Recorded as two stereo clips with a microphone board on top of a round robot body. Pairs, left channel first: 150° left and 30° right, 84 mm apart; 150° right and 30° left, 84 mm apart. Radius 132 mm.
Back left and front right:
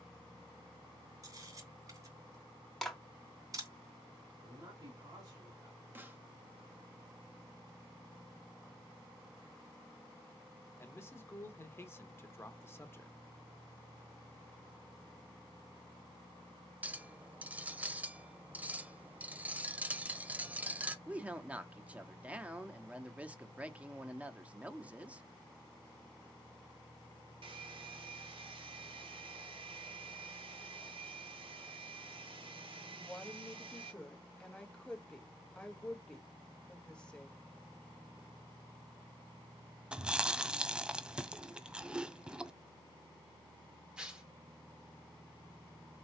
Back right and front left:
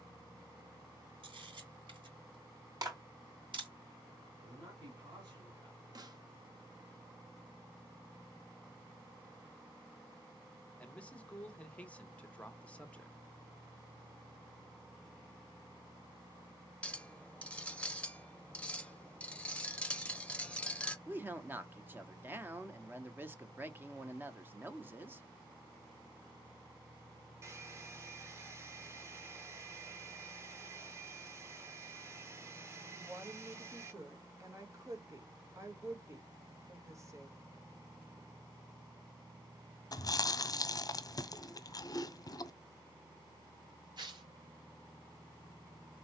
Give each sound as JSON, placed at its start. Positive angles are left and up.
{"t": 1.2, "sound": "a camera shutter", "azimuth_deg": 15, "distance_m": 3.5}
{"t": 2.8, "sound": "a clap", "azimuth_deg": 65, "distance_m": 2.0}
{"t": 4.4, "sound": "a man speaking", "azimuth_deg": 5, "distance_m": 2.0}
{"t": 6.0, "sound": "a snare drum", "azimuth_deg": 30, "distance_m": 1.1}
{"t": 10.8, "sound": "a man speaking", "azimuth_deg": 155, "distance_m": 1.0}
{"t": 16.8, "sound": "a clink", "azimuth_deg": -85, "distance_m": 0.8}
{"t": 21.1, "sound": "a woman speaking", "azimuth_deg": 15, "distance_m": 0.9}
{"t": 27.4, "sound": "a hair dryer", "azimuth_deg": -25, "distance_m": 1.0}
{"t": 32.9, "sound": "a woman speaking", "azimuth_deg": 75, "distance_m": 1.5}
{"t": 39.9, "sound": "chewing", "azimuth_deg": -110, "distance_m": 0.6}
{"t": 44.0, "sound": "tearing paper", "azimuth_deg": 45, "distance_m": 2.5}